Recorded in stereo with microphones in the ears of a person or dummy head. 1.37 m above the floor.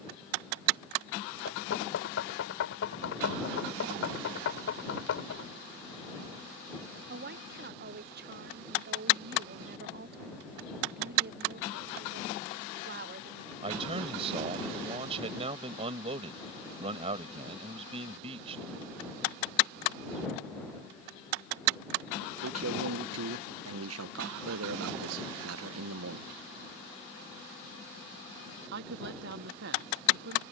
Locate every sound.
1.4 s knocking: 75° left (ahead or behind)
7.1 s a woman speaking: 40° right (ahead or behind)
13.6 s a man speaking: 35° right (ahead or behind)
22.4 s a man speaking: 80° right
28.7 s a woman speaking: 55° right (ahead or behind)